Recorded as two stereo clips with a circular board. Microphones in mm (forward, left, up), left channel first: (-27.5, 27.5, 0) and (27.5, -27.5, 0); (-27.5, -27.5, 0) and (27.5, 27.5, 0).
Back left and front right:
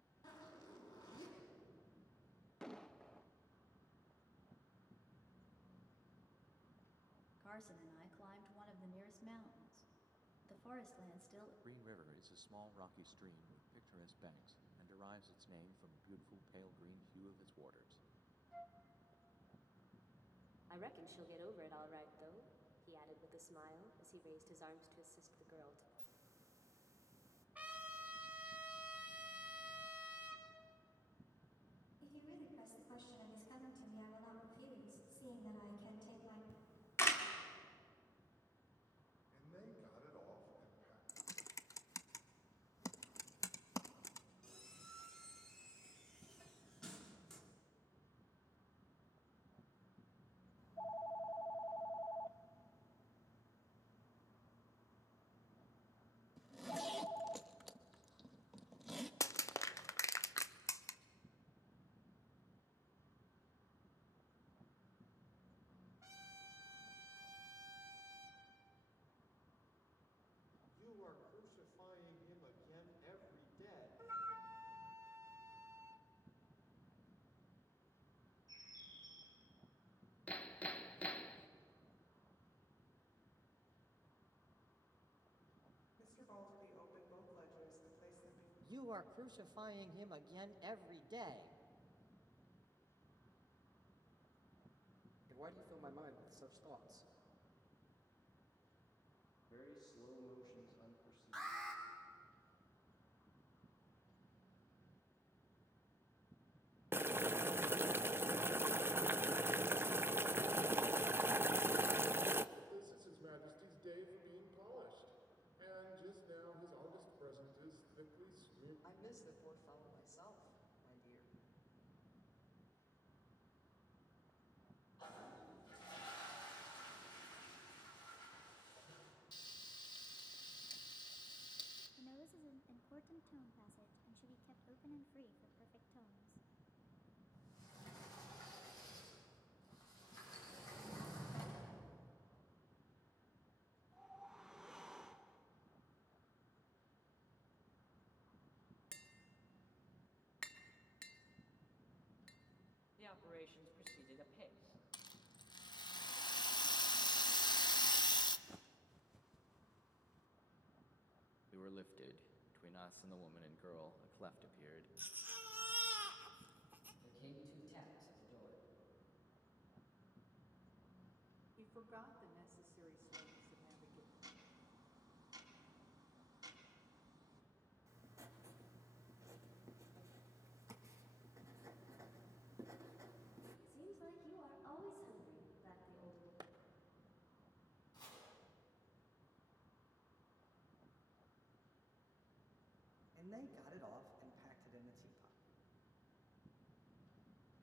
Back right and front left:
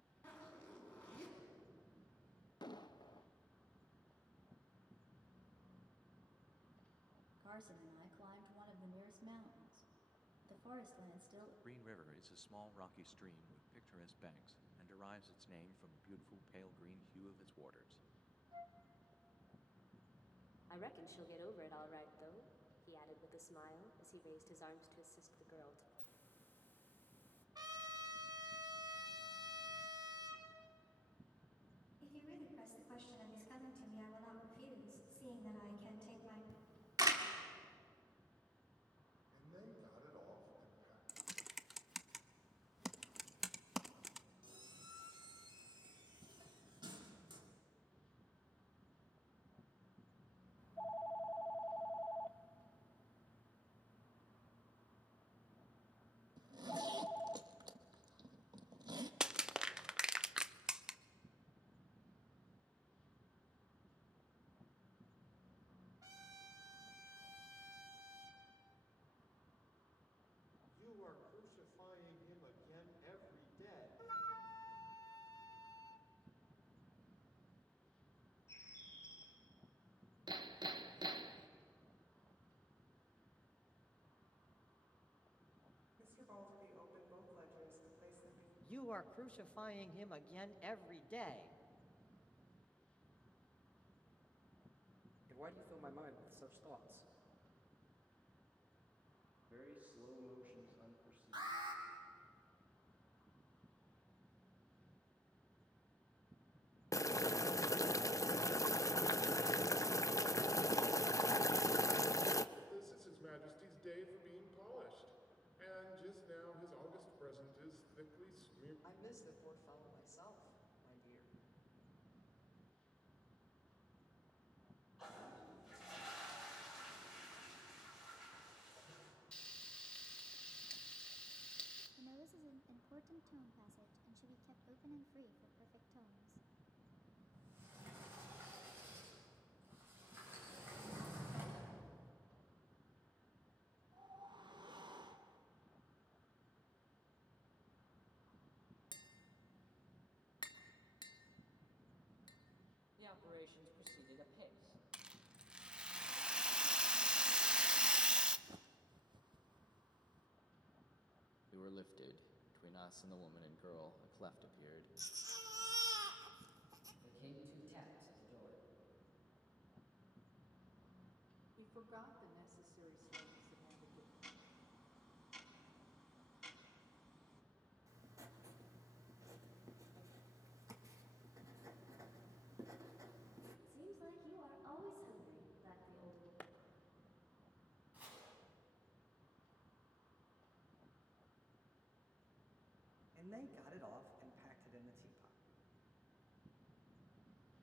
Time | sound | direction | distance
0.2 | a zipper | 155° left | 5 m
2.6 | an explosion | 145° right | 0.7 m
7.4 | a woman speaking | 50° left | 2.0 m
11.6 | a man speaking | 55° right | 0.6 m
18.5 | a flute | 40° left | 1.7 m
20.7 | a woman speaking | 90° right | 1.6 m
26.0 | a hiss | 80° right | 0.8 m
27.6 | a trumpet | 25° left | 2.5 m
32.0 | a woman speaking | 145° left | 7.5 m
36.5 | a camera shutter | 80° left | 2 m
39.3 | a man speaking | 70° left | 5.5 m
41.1 | typing on a keyboard | 130° left | 0.6 m
44.4 | a squeak | 50° left | 2.5 m
50.6 | a phone ringing | 165° left | 0.5 m
56.4 | a zipper | 40° left | 0.9 m
59.2 | crushing | 120° left | 0.5 m
66.0 | a trumpet | 5° left | 5 m
70.7 | a man speaking | 175° left | 3 m
74.0 | a flute | 95° right | 0.9 m
78.5 | a bird | 165° left | 5.5 m
80.3 | hammering | 65° left | 1.0 m
86.0 | a woman speaking | 105° left | 5 m
88.6 | a man speaking | 65° right | 1.0 m
95.3 | a man speaking | 15° right | 2 m
99.5 | a man speaking | 115° left | 2.5 m
101.3 | an alarm | 55° left | 4.5 m
106.9 | boiling | 100° right | 0.6 m
112.5 | a man speaking | 50° right | 4.5 m
118.8 | a woman speaking | 175° left | 3 m
125.0 | a toilet flushing | 130° left | 6 m
129.3 | frying | 145° left | 1.8 m
132.0 | a woman speaking | 80° left | 0.6 m
137.3 | a sliding door | 105° left | 7 m
143.9 | a whoosh | 40° left | 1.0 m
148.9 | tapping | 145° right | 1.0 m
153.0 | a man speaking | 60° left | 2.0 m
154.9 | a rattle | 120° left | 0.6 m
158.5 | a bird | 40° left | 0.7 m
161.5 | a man speaking | 160° right | 0.8 m
165.0 | a baby crying | 15° left | 1.3 m
167.0 | a man speaking | 105° left | 8 m
171.6 | a woman speaking | 15° left | 3 m
173.0 | ticking | 55° right | 2 m
177.9 | writing | straight ahead | 1.8 m
183.7 | a woman speaking | 85° left | 4 m
186.4 | a clap | 65° right | 0.9 m
187.9 | chopping | 110° left | 9 m
193.2 | a man speaking | 10° right | 2 m